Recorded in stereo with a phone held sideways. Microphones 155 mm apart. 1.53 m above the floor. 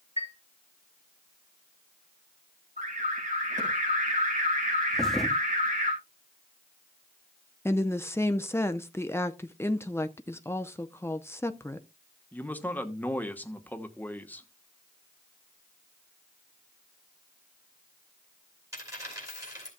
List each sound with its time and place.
0.2 s a chime: 45° left (ahead or behind), 1.8 m
2.8 s an alarm: 55° right (ahead or behind), 5 m
4.9 s a thud: centre (ahead or behind), 1.2 m
7.7 s a woman speaking: 15° left (ahead or behind), 0.6 m
12.3 s a man speaking: 10° left (ahead or behind), 1.1 m
18.7 s a dropped coin: 20° right (ahead or behind), 4.5 m